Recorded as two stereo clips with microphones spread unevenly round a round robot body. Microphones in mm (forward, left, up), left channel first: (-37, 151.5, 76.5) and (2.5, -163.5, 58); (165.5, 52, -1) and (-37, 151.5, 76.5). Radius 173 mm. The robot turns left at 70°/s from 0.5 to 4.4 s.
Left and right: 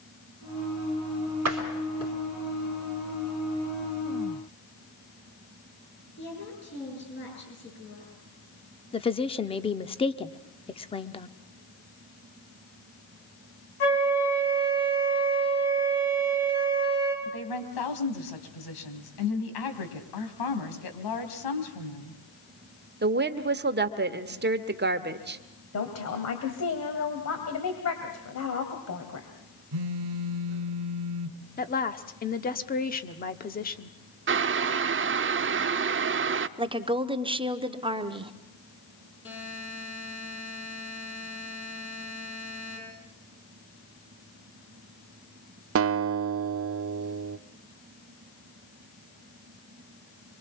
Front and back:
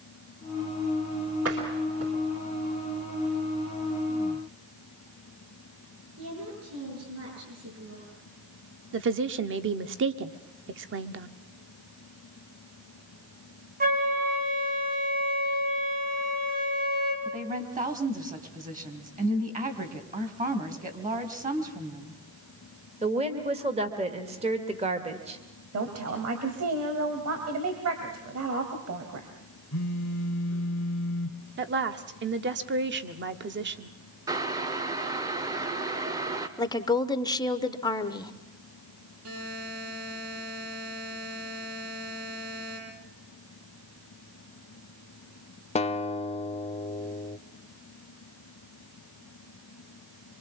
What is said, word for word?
The physician may be mistaken, exclaimed Don. They rent thousands of such positions, and in the aggregate, our farmers get large sums from them. The wind whistled up it and stirred the garbage. Don't tell them I can sing, and they'll want me to make records for that awful phonograph. At last, in the desperation of my position. Like a golden shielded army.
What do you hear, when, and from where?
1.4 s a door slam: 120° right, 4 m; by 2.1 s 165° right, 4 m
6.2 s a woman speaking: 155° left, 9.5 m
8.9 s a woman speaking: 160° left, 0.9 m
13.8 s a flute: 105° left, 5.5 m
17.2 s a woman speaking: 95° left, 3 m
23.0 s a woman speaking: 130° right, 1.2 m
25.7 s a woman speaking: 140° left, 2.5 m
29.7 s a phone buzzing: 70° right, 1.3 m
31.6 s a woman speaking: 135° left, 1.2 m
34.3 s boiling: 115° right, 0.6 m
36.6 s a woman speaking: 25° right, 1.1 m
39.2 s a buzzer: 150° left, 10 m
45.8 s a guitar: 55° right, 0.6 m